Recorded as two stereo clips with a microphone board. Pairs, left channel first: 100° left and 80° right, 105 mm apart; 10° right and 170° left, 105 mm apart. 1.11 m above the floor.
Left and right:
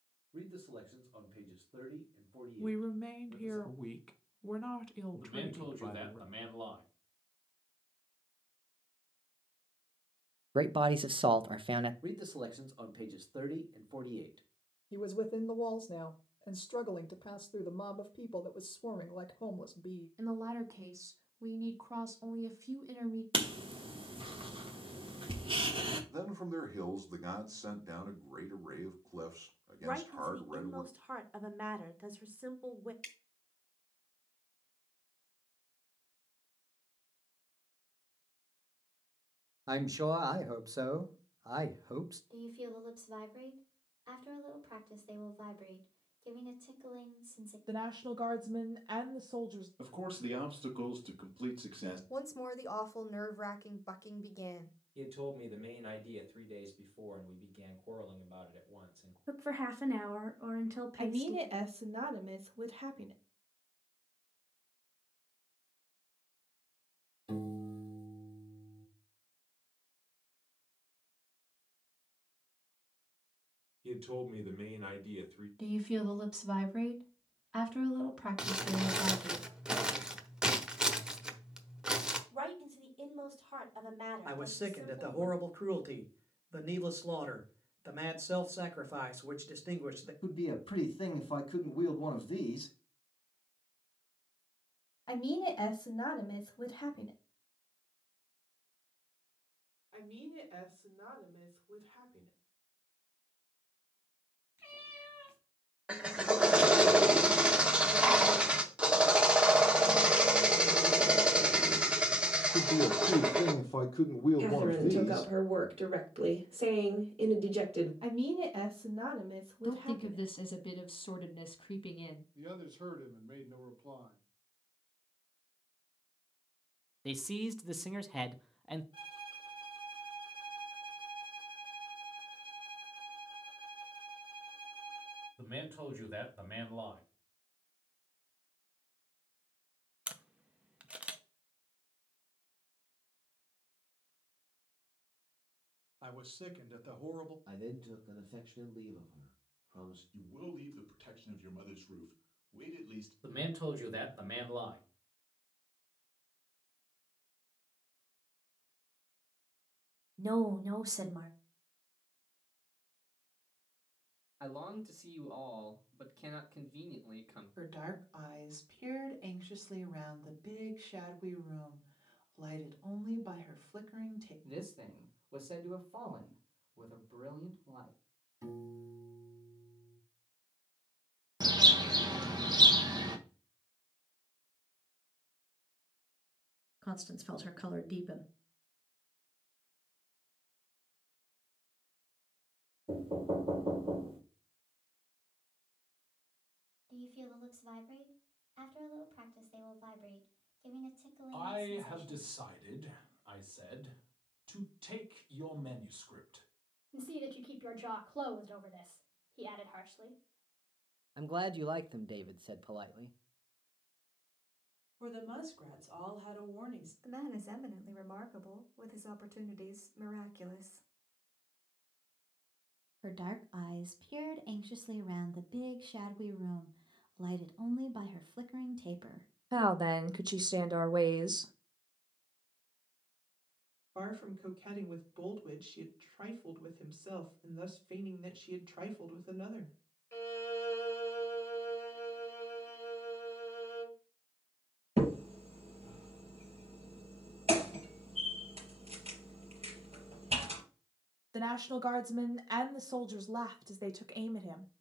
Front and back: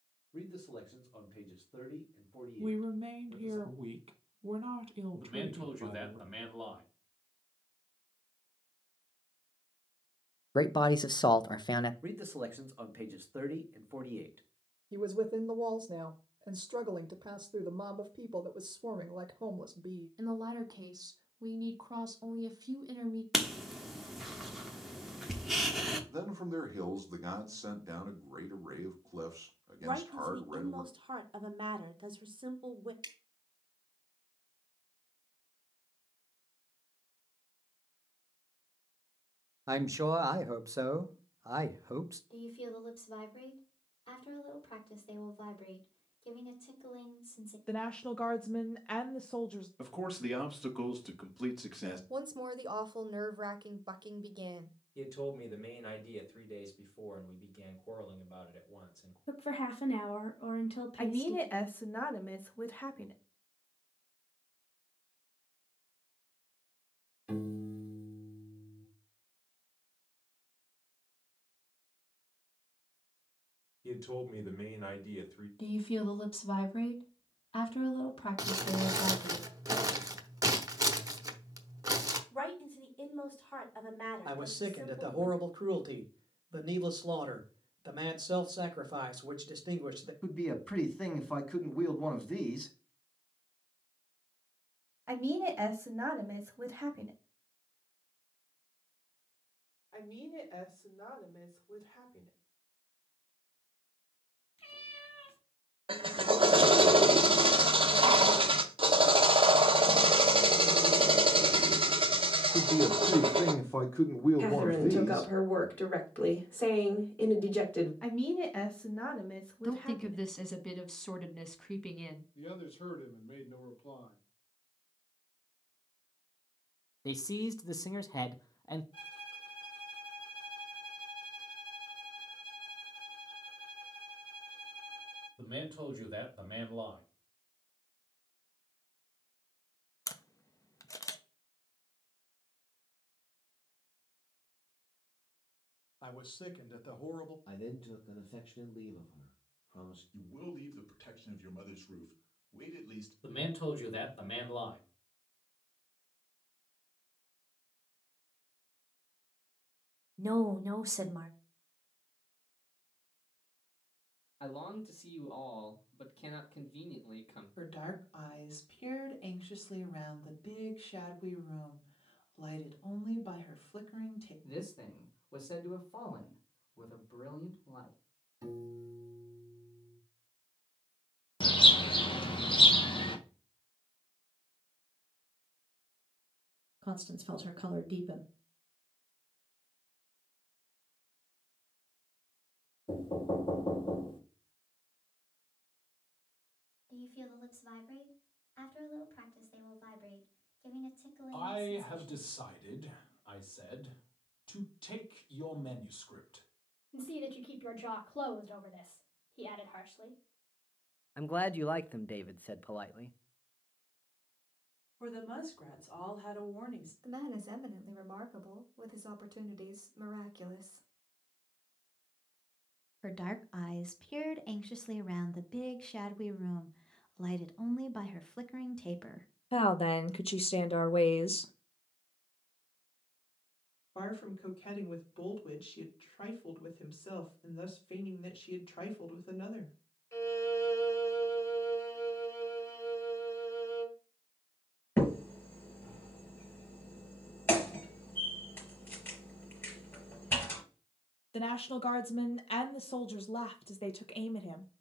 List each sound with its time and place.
0.3 s a man speaking: 60° right, 2.5 m
2.6 s a woman speaking: 175° right, 1.3 m
5.2 s a man speaking: 100° right, 2.5 m
10.6 s a man speaking: 55° right, 0.5 m
12.0 s a man speaking: 120° right, 1.3 m
14.9 s a woman speaking: 130° left, 0.6 m
20.2 s a woman speaking: 140° right, 1.0 m
23.3 s writing: 100° right, 1.2 m
26.1 s a man speaking: 135° right, 1.7 m
29.8 s a woman speaking: 150° right, 1.0 m
33.0 s dripping: straight behind, 1.0 m
39.7 s a man speaking: 130° right, 0.8 m
42.3 s a woman speaking: 40° right, 3.5 m
47.7 s a woman speaking: 90° right, 0.5 m
49.8 s a man speaking: 100° right, 1.9 m
52.1 s a woman speaking: 145° left, 0.8 m
55.0 s a man speaking: 70° right, 3 m
59.3 s a woman speaking: 20° right, 1.7 m
61.0 s a woman speaking: 80° right, 1.1 m
67.3 s a piano: 110° right, 2 m
73.8 s a man speaking: 65° right, 3 m
75.6 s a woman speaking: straight ahead, 1.5 m
78.4 s crumpling: 160° right, 0.9 m
82.3 s a woman speaking: 80° right, 4 m
84.2 s a man speaking: 145° right, 1.6 m
90.2 s a man speaking: 65° left, 1.3 m
95.1 s a woman speaking: 115° left, 0.9 m
99.9 s a woman speaking: 60° right, 3 m
104.6 s a cat meowing: 15° right, 2.5 m
105.9 s a drill: 160° right, 0.7 m
112.5 s a man speaking: 60° left, 0.8 m
114.4 s a woman speaking: 80° right, 3 m
118.0 s a woman speaking: 90° right, 1.1 m
119.6 s a woman speaking: 75° left, 1.2 m
122.3 s a man speaking: 30° right, 2.0 m
127.0 s a man speaking: 10° left, 0.7 m
128.9 s a violin: 40° right, 3 m
135.4 s a man speaking: 150° right, 2.0 m
140.1 s a camera shutter: 15° right, 0.6 m
146.0 s a man speaking: 50° right, 1.5 m
147.5 s a man speaking: 40° right, 1.3 m
150.1 s a man speaking: 65° right, 3 m
153.2 s a man speaking: 25° right, 3 m
160.2 s a woman speaking: 130° right, 1.1 m
164.4 s a man speaking: 20° right, 1.7 m
167.6 s a woman speaking: 25° right, 2.5 m
174.4 s a man speaking: 60° right, 3 m
178.4 s a piano: 135° right, 1.9 m
181.4 s a bird: 35° right, 1.2 m
186.8 s a woman speaking: 165° right, 1.7 m
192.9 s knocking: 45° right, 1.9 m
196.9 s a woman speaking: 75° right, 4 m
201.3 s a man speaking: 45° right, 3 m
206.9 s a woman speaking: 35° right, 3 m
211.2 s a man speaking: 85° right, 0.5 m
215.0 s a woman speaking: 85° right, 3.5 m
217.0 s a woman speaking: 140° right, 1.6 m
223.0 s a woman speaking: 90° right, 0.9 m
229.5 s a woman speaking: 30° right, 0.7 m
233.9 s a woman speaking: 40° right, 2.5 m
240.1 s a violin: 40° left, 1.2 m
245.0 s a crack: 80° right, 4 m
251.3 s a woman speaking: 25° right, 1.3 m